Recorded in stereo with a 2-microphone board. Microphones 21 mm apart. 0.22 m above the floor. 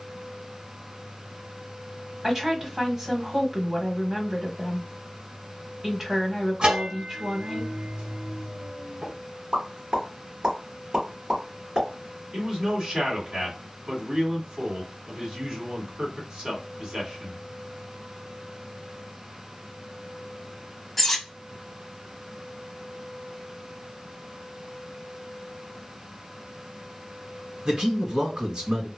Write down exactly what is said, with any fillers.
I tried to find some hope in what I remembered of them. In turn, I recalled each one I... It was no Shadowcat, but real and full of his usual and perfect self-possession. The King of Lachlan's mother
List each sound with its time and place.
2.2 s a woman speaking: 25° right (ahead or behind), 1.2 m
6.6 s a bell: 55° right (ahead or behind), 1.5 m
9.5 s a pop: 50° right (ahead or behind), 1.6 m
12.3 s a man speaking: 45° right (ahead or behind), 1.7 m
21.0 s cutlery clinking: 5° left (ahead or behind), 0.8 m
27.6 s a man speaking: 40° right (ahead or behind), 2.0 m